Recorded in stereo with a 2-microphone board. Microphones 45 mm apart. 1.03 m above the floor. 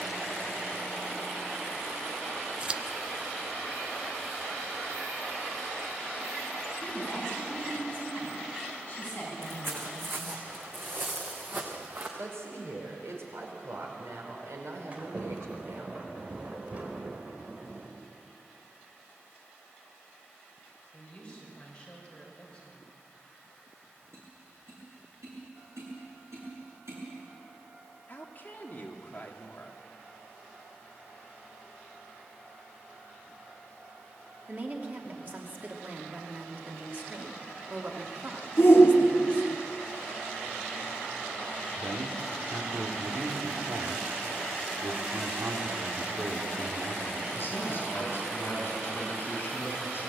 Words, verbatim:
Let's see here. It's five o'clock now, and I have no way to now. We used to find shelter at Benson. How can you? Cried Nora. The main encampment was on the spit of land running out into the main stream, or what we thought was the stream. Then, after a convenient class, which concentrated the birds from the mountain, the sun is called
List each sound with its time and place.
2.6 s scissors: 25° right (ahead or behind), 0.7 m
6.8 s a woman speaking: 30° left (ahead or behind), 9 m
9.4 s footsteps: 60° right (ahead or behind), 3 m; by 12.1 s 45° right (ahead or behind), 3.5 m
12.2 s a woman speaking: 80° right, 4 m
14.9 s a sliding door: 35° right (ahead or behind), 3.5 m
20.9 s a woman speaking: 20° left (ahead or behind), 5 m
24.1 s tapping: 75° right (ahead or behind), 9.5 m
28.1 s a woman speaking: 40° left (ahead or behind), 2.5 m
34.5 s a woman speaking: 40° right (ahead or behind), 3 m
38.6 s a shout: 65° left (ahead or behind), 1.5 m
41.8 s a man speaking: 75° right (ahead or behind), 3 m
47.3 s a man speaking: 50° left (ahead or behind), 9 m